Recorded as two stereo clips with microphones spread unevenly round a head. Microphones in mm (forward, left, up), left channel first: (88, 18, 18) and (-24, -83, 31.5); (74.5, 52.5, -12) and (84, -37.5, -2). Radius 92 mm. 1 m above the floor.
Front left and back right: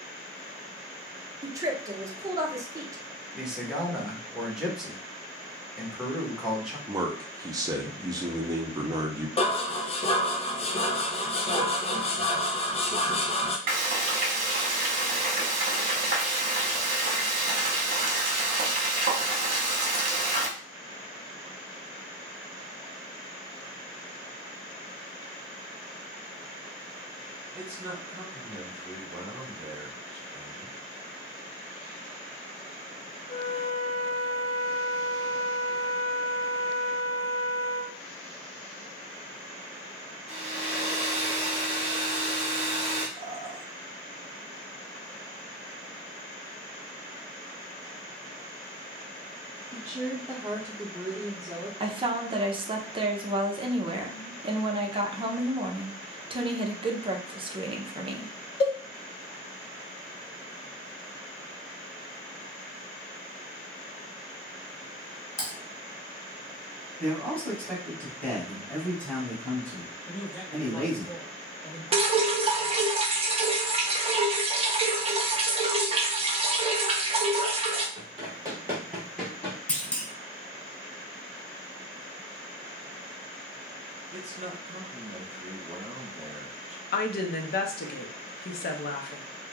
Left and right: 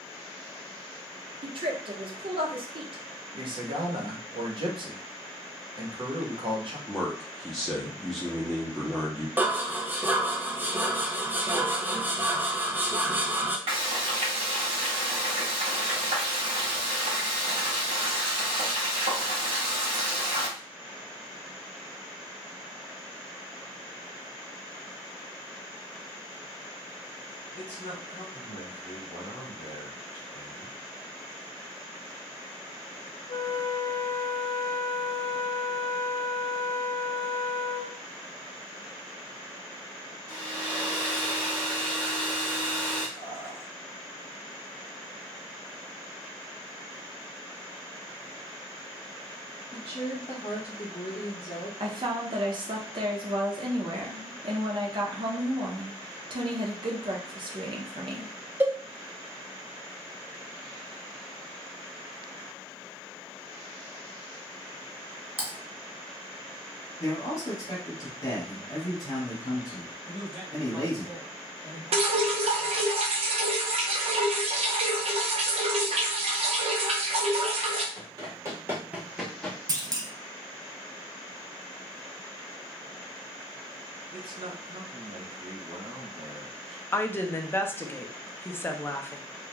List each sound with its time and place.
1.4 s a woman speaking: 70° right, 0.9 m
3.3 s a man speaking: 50° right, 1.0 m
6.9 s a man speaking: 175° left, 0.5 m
9.4 s dishes clattering: 10° right, 0.6 m
13.7 s frying: 110° right, 0.9 m
27.5 s a man speaking: 165° left, 0.9 m
33.3 s a flute: 100° left, 0.7 m
40.3 s a hair dryer: 130° right, 0.7 m
43.2 s a bird: 110° right, 0.9 m
49.7 s a woman speaking: 145° left, 0.5 m
51.8 s a woman speaking: 90° right, 0.6 m
58.6 s a cowbell: 10° right, 0.7 m
65.4 s typing on a keyboard: 25° right, 1.5 m
67.0 s a man speaking: 115° left, 1.1 m
70.1 s a man speaking: 25° right, 1.0 m
71.9 s dripping: 85° right, 0.7 m
78.0 s running footsteps: 95° right, 1.4 m; by 79.6 s 55° left, 1.0 m
79.7 s a clunk: 40° right, 0.6 m
84.1 s a man speaking: 95° right, 1.4 m
86.9 s a woman speaking: 30° left, 0.6 m